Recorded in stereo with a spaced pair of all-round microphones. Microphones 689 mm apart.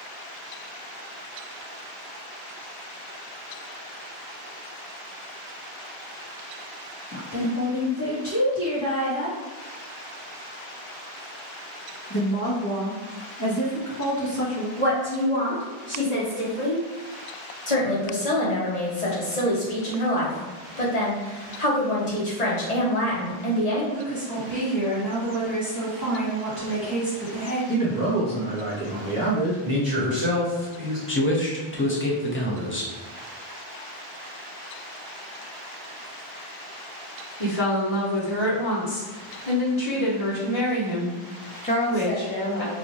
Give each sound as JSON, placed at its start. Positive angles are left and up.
{"t": 7.1, "sound": "a woman speaking", "side_deg": 20, "distance_m": 1.6}
{"t": 12.1, "sound": "a woman speaking", "side_deg": 25, "distance_m": 0.9}
{"t": 14.8, "sound": "a woman speaking", "side_deg": 15, "distance_m": 1.5}
{"t": 17.7, "sound": "a woman speaking", "side_deg": 70, "distance_m": 1.1}
{"t": 23.9, "sound": "a woman speaking", "side_deg": 15, "distance_m": 1.7}
{"t": 27.7, "sound": "a man speaking", "side_deg": 30, "distance_m": 0.9}
{"t": 29.6, "sound": "a man speaking", "side_deg": -35, "distance_m": 1.0}
{"t": 31.1, "sound": "a man speaking", "side_deg": 20, "distance_m": 0.6}
{"t": 37.4, "sound": "a woman speaking", "side_deg": 45, "distance_m": 1.1}
{"t": 41.6, "sound": "a woman speaking", "side_deg": 10, "distance_m": 0.6}